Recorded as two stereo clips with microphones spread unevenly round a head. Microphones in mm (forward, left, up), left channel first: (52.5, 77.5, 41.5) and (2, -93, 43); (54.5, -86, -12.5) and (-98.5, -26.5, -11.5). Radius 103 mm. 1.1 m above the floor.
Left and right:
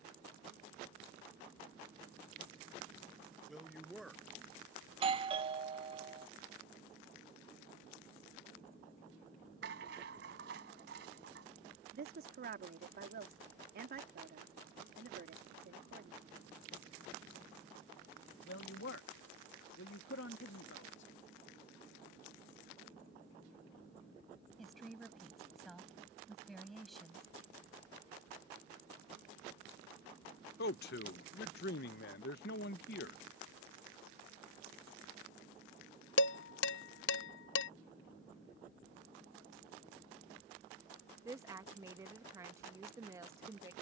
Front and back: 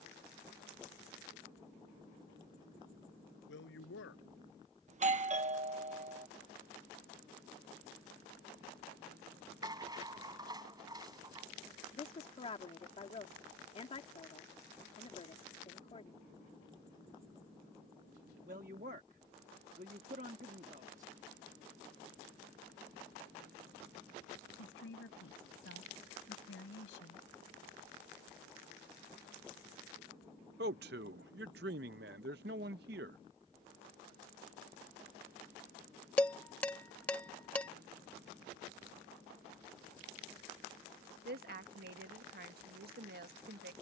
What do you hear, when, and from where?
3.5 s a woman speaking: 15° right
4.9 s a doorbell: 165° right
9.6 s a rattle: 140° right
11.9 s a woman speaking: 75° right
18.5 s a woman speaking: 100° left
24.6 s a woman speaking: 15° right
30.6 s a man speaking: 115° left
36.2 s dishes clattering: 60° left
41.2 s a woman speaking: straight behind